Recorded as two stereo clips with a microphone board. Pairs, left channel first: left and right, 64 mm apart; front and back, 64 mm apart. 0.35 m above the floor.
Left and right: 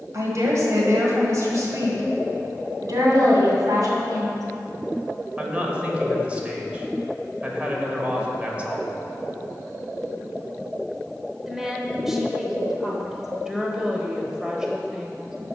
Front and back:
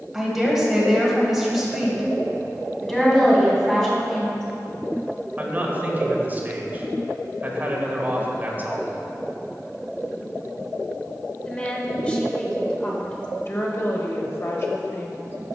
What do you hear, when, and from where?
0.1 s a woman speaking: 95° right, 2 m
2.8 s a woman speaking: 80° right, 2.5 m
5.4 s a man speaking: 145° right, 1.3 m
11.5 s a woman speaking: 20° right, 1.0 m
13.4 s a woman speaking: 15° right, 1.3 m